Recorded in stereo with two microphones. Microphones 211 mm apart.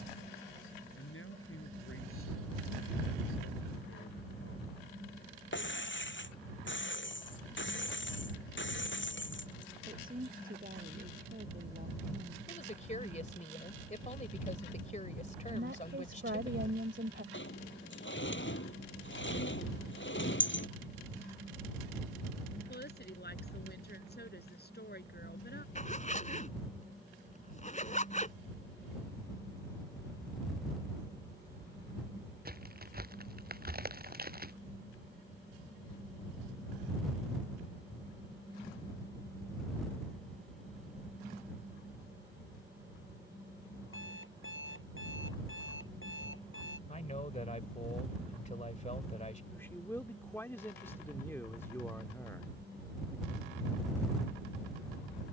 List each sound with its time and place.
0.9 s a man speaking: 80° left
5.5 s breaking glass: 65° left (ahead or behind)
9.9 s a woman speaking: 45° right (ahead or behind)
12.5 s a woman speaking: 35° left (ahead or behind)
15.5 s a woman speaking: 60° right (ahead or behind)
17.3 s a sliding door: 65° left (ahead or behind)
22.7 s a woman speaking: 50° left (ahead or behind)
25.8 s a zipper: 35° left (ahead or behind)
32.5 s a crack: 45° right (ahead or behind)
43.9 s an alarm clock: 80° left
46.9 s a man speaking: 35° left (ahead or behind)
49.5 s a man speaking: 10° left (ahead or behind)